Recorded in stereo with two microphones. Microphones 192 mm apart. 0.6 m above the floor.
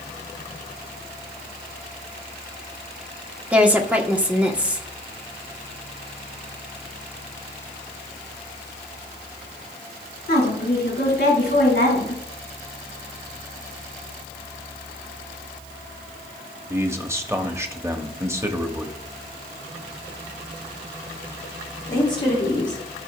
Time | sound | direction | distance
3.5 | a woman speaking | 5° right (ahead or behind) | 1.4 m
10.3 | a woman speaking | 55° left (ahead or behind) | 2.5 m
16.7 | a man speaking | 15° right (ahead or behind) | 1.1 m
21.9 | a woman speaking | 25° left (ahead or behind) | 5.5 m